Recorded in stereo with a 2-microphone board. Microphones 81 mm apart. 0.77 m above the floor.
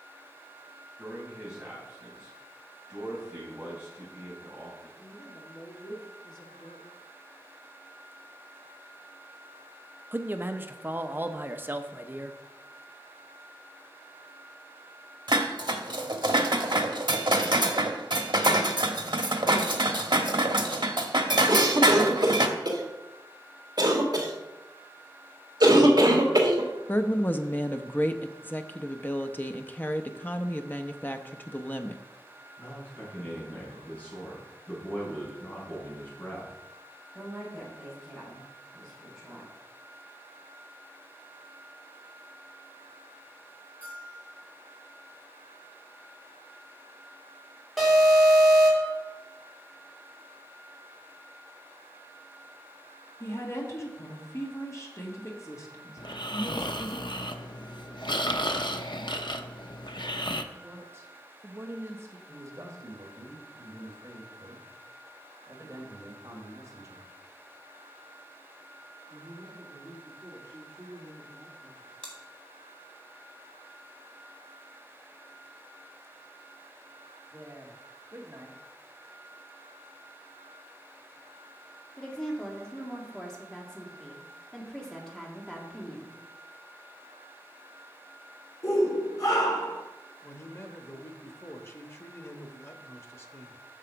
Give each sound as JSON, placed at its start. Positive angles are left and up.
{"t": 1.0, "sound": "a man speaking", "side_deg": -10, "distance_m": 4.5}
{"t": 5.0, "sound": "a woman speaking", "side_deg": 55, "distance_m": 1.8}
{"t": 10.1, "sound": "a man speaking", "side_deg": -25, "distance_m": 0.7}
{"t": 15.3, "sound": "dishes clattering", "side_deg": -70, "distance_m": 0.9}
{"t": 21.5, "sound": "a cough", "side_deg": -55, "distance_m": 1.8}
{"t": 26.9, "sound": "a woman speaking", "side_deg": 20, "distance_m": 0.5}
{"t": 32.6, "sound": "a man speaking", "side_deg": 20, "distance_m": 5.0}
{"t": 37.1, "sound": "a woman speaking", "side_deg": -10, "distance_m": 4.0}
{"t": 43.8, "sound": "a bell", "side_deg": 20, "distance_m": 4.5}
{"t": 47.8, "sound": "an alarm", "side_deg": 0, "distance_m": 3.0}
{"t": 53.2, "sound": "a woman speaking", "side_deg": 40, "distance_m": 1.6}
{"t": 56.0, "sound": "snoring", "side_deg": 65, "distance_m": 0.6}
{"t": 60.5, "sound": "a woman speaking", "side_deg": -30, "distance_m": 0.8}
{"t": 62.3, "sound": "a man speaking", "side_deg": -40, "distance_m": 2.5}
{"t": 69.1, "sound": "a man speaking", "side_deg": -40, "distance_m": 2.0}
{"t": 72.0, "sound": "chewing", "side_deg": 10, "distance_m": 2.5}
{"t": 77.3, "sound": "a woman speaking", "side_deg": -30, "distance_m": 1.5}
{"t": 82.0, "sound": "a woman speaking", "side_deg": 10, "distance_m": 1.8}
{"t": 88.6, "sound": "a shout", "side_deg": 45, "distance_m": 2.5}
{"t": 90.2, "sound": "a man speaking", "side_deg": 30, "distance_m": 0.9}